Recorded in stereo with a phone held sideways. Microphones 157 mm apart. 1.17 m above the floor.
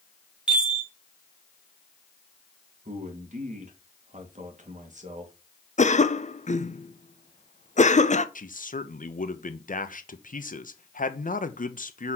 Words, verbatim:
Who indeed, I thought to myself. She certainly would have been dashed to pieces had not a good spear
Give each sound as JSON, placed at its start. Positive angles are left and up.
{"t": 0.5, "sound": "a chime", "side_deg": -5, "distance_m": 3.0}
{"t": 2.9, "sound": "a man speaking", "side_deg": -50, "distance_m": 2.5}
{"t": 5.8, "sound": "a cough", "side_deg": 50, "distance_m": 0.8}
{"t": 8.3, "sound": "a man speaking", "side_deg": 60, "distance_m": 1.0}